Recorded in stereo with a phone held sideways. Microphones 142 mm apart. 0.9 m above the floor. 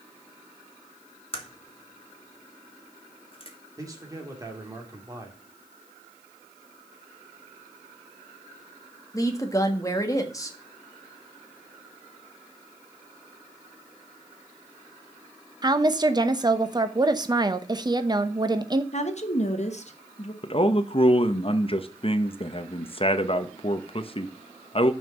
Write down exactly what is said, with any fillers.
Please forget what that remark implied. Leave the gun where it is. How Mister Dennis Oglethorpe would have smiled if he had known what an in- Haven't you noticed? But all the cruel and unjust things that have been said about poor Pussy, I will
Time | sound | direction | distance
1.3 | a crack | 40° left (ahead or behind) | 1.5 m
3.8 | a man speaking | 25° right (ahead or behind) | 2 m
9.1 | a woman speaking | 25° left (ahead or behind) | 1.5 m
15.6 | a woman speaking | 30° right (ahead or behind) | 0.7 m
18.9 | a woman speaking | 55° left (ahead or behind) | 1.3 m
20.4 | a man speaking | 40° left (ahead or behind) | 0.8 m